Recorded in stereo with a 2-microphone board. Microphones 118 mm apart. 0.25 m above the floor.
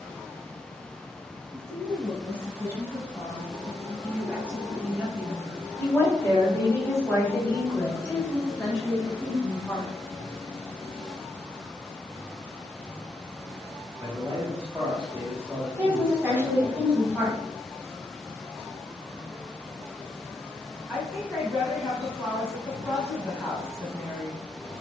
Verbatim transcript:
He went there, leaving his wife in England, essentially the kingdom part. This was essentially the kingdom part. I think I'd rather have the flowers at the front of the house than Mary.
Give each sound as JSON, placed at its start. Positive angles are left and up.
{"t": 1.5, "sound": "a woman speaking", "side_deg": 20, "distance_m": 1.5}
{"t": 4.0, "sound": "a woman speaking", "side_deg": -10, "distance_m": 0.9}
{"t": 5.8, "sound": "a woman speaking", "side_deg": 20, "distance_m": 1.0}
{"t": 8.1, "sound": "a woman speaking", "side_deg": 10, "distance_m": 1.8}
{"t": 14.0, "sound": "a man speaking", "side_deg": -10, "distance_m": 1.0}
{"t": 15.8, "sound": "a woman speaking", "side_deg": -15, "distance_m": 1.1}
{"t": 20.9, "sound": "a woman speaking", "side_deg": 5, "distance_m": 1.1}